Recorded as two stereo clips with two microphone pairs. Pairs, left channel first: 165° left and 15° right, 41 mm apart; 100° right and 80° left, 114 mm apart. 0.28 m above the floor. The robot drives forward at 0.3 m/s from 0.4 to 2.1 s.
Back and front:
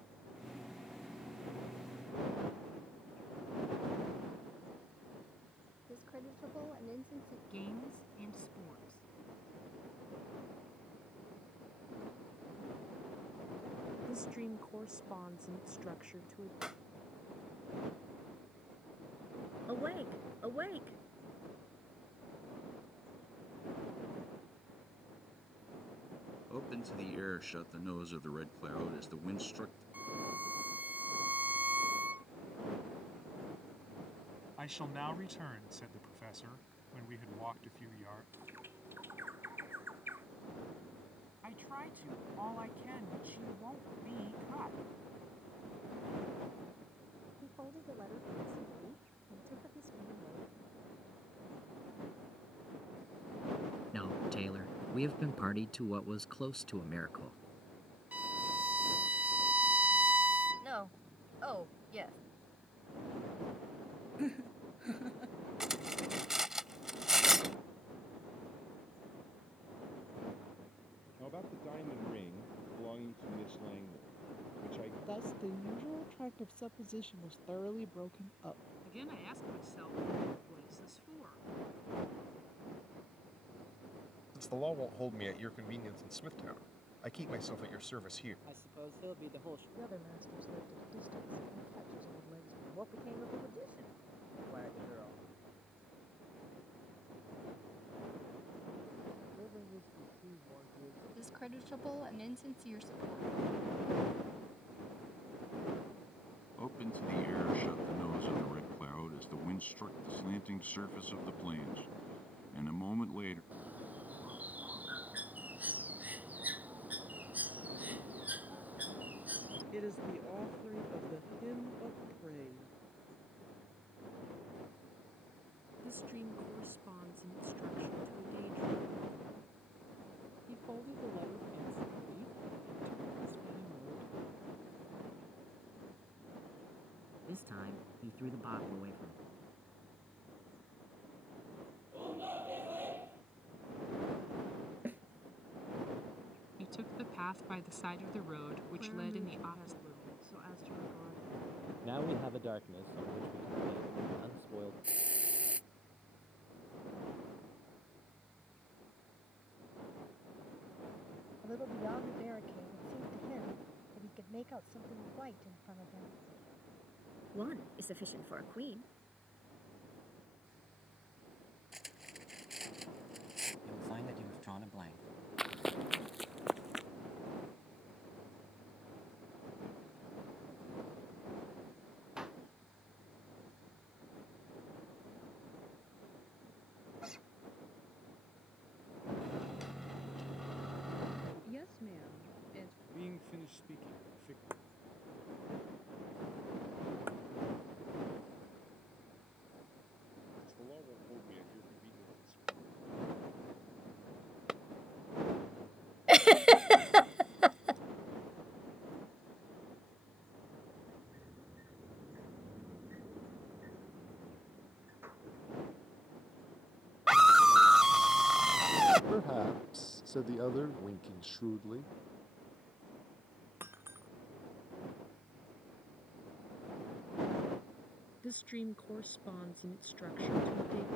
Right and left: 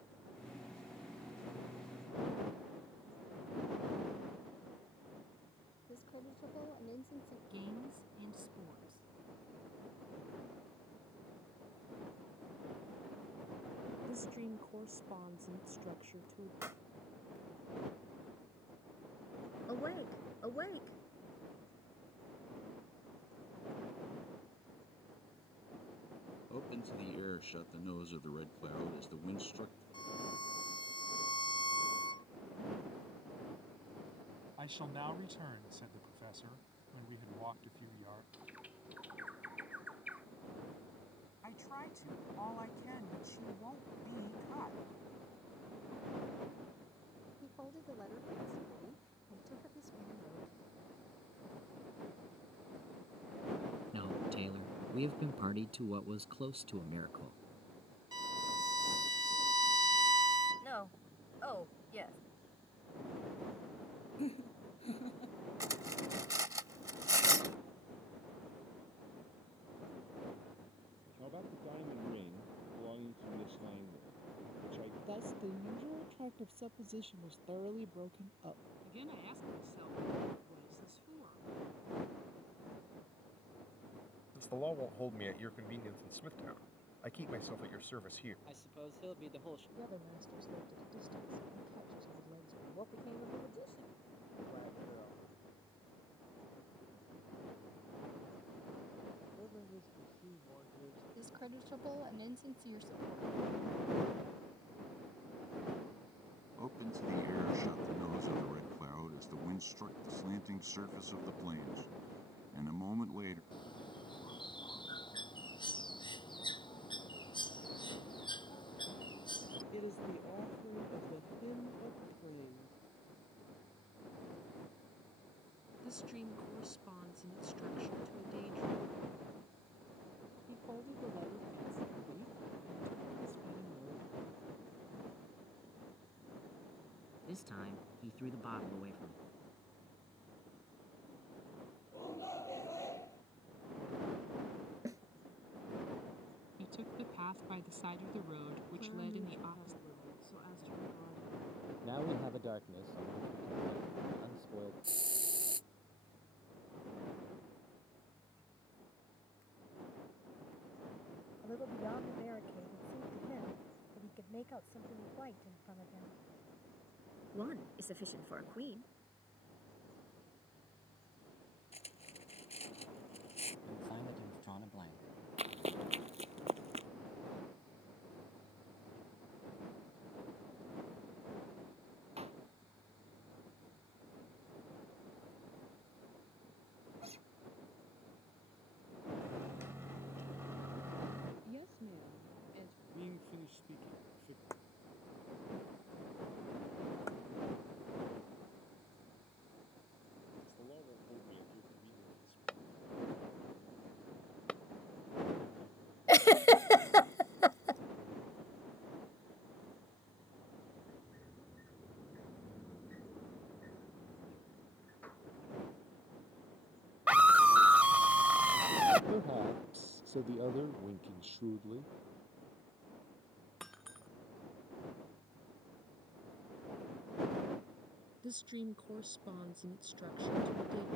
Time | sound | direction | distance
5.9 | a woman speaking | 70° right | ?
7.5 | a woman speaking | 115° left | ?
14.1 | a woman speaking | 55° left | ?
16.6 | a pop | 40° left | ?
19.7 | a woman speaking | 40° right | ?
26.5 | a man speaking | 100° right | ?
29.9 | a violin | 55° right | ?
34.6 | a man speaking | 65° left | ?
38.3 | a bird | 5° left | ?
41.4 | a woman speaking | 40° right | ?
47.4 | a woman speaking | 10° right | ?
53.9 | a man speaking | 90° left | ?
58.1 | a violin | 30° left | ?
60.6 | a woman speaking | 40° right | ?
64.2 | laughter | 85° right | ?
65.6 | cutlery clinking | 55° left | ?
71.2 | a man speaking | 105° left | ?
75.1 | a woman speaking | 105° left | ?
78.8 | a woman speaking | 70° left | ?
84.3 | a man speaking | 135° right | ?
88.5 | a man speaking | 10° right | ?
89.8 | a woman speaking | 40° left | ?
92.7 | a man speaking | 65° right | ?
99.3 | a man speaking | 20° right | ?
101.2 | a woman speaking | 65° left | ?
106.6 | a man speaking | 130° left | ?
113.5 | a bird | 55° right | ?
119.7 | a woman speaking | 85° right | ?
125.8 | a woman speaking | 5° right | ?
130.5 | a woman speaking | 15° left | ?
137.3 | a man speaking | 10° right | ?
141.9 | a shout | 35° right | ?
144.8 | a snare drum | 25° left | ?
146.6 | a woman speaking | 80° left | ?
148.7 | a woman speaking | 70° right | ?
151.8 | a man speaking | 25° left | ?
154.8 | a hiss | 40° left | ?
161.4 | a woman speaking | 50° right | ?
167.3 | a woman speaking | 10° left | ?
171.7 | cutlery clinking | 90° right | ?
173.7 | a man speaking | 110° right | ?
175.4 | running footsteps | 90° left | ?
182.2 | a pop | 60° left | ?
187.0 | a guitar | 60° left | ?
189.2 | a microwave | 60° left | ?
191.4 | a woman speaking | 100° left | ?
192.8 | a man speaking | 65° left | ?
194.5 | chopping | 35° right | ?
200.4 | a man speaking | 75° right | ?
202.5 | a clap | 40° right | ?
206.1 | a giggle | 65° right | ?
210.7 | a sliding door | 25° right | ?
217.1 | a scream | 30° left | ?
219.1 | a man speaking | 90° left | ?
223.6 | breaking glass | 10° right | ?
228.2 | a woman speaking | 120° left | ?